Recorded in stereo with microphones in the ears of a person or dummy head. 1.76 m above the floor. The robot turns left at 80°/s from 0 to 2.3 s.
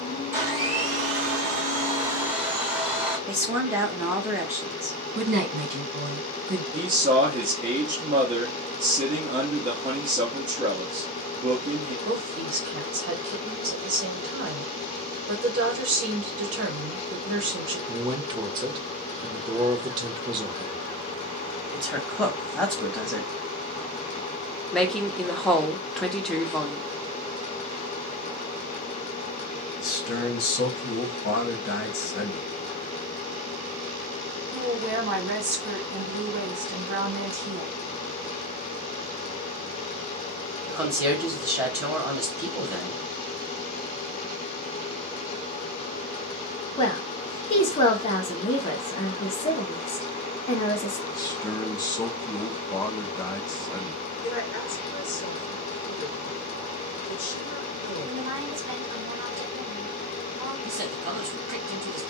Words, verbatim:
They swarmed out in all directions. Good night, my dear boy. Good night. He saw his aged mother sitting under the honeysuckle trellis, book in hand. Both these cats had kittens at the same time, but the daughter seemed determined that nursing should... We went towards it, and the door of the tent was open. It's her cook, that's what does it. Making in the Whole, twenty-two volume. The stern, sulky old father died suddenly. Who will wear my red skirt and blue waist and brown mantilla? The concierges of the chateau are honest people, then. Well, these twelve thousand livres are his civil list, and there was a... The stern, sulky old father died suddenly. Did I ask myself, did she not know? When the mind is bent on one object only, all the set of colors were pricked into this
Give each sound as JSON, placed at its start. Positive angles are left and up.
{"t": 0.3, "sound": "a blender", "azimuth_deg": -15, "distance_m": 1.0}
{"t": 3.3, "sound": "a woman speaking", "side_deg": -10, "distance_m": 0.9}
{"t": 5.2, "sound": "a woman speaking", "side_deg": -60, "distance_m": 1.4}
{"t": 6.7, "sound": "a man speaking", "side_deg": -30, "distance_m": 0.7}
{"t": 12.1, "sound": "a woman speaking", "side_deg": -65, "distance_m": 1.1}
{"t": 17.9, "sound": "a man speaking", "side_deg": -25, "distance_m": 0.8}
{"t": 21.7, "sound": "a woman speaking", "side_deg": 5, "distance_m": 1.0}
{"t": 24.7, "sound": "a woman speaking", "side_deg": 5, "distance_m": 0.7}
{"t": 29.8, "sound": "a man speaking", "side_deg": 60, "distance_m": 1.2}
{"t": 34.5, "sound": "a woman speaking", "side_deg": -60, "distance_m": 1.2}
{"t": 40.7, "sound": "a woman speaking", "side_deg": -10, "distance_m": 1.1}
{"t": 46.8, "sound": "a woman speaking", "side_deg": 30, "distance_m": 0.7}
{"t": 51.1, "sound": "a man speaking", "side_deg": 20, "distance_m": 0.5}
{"t": 54.2, "sound": "a woman speaking", "side_deg": 65, "distance_m": 1.0}
{"t": 58.0, "sound": "a woman speaking", "side_deg": -30, "distance_m": 1.2}
{"t": 60.6, "sound": "a man speaking", "side_deg": -50, "distance_m": 1.0}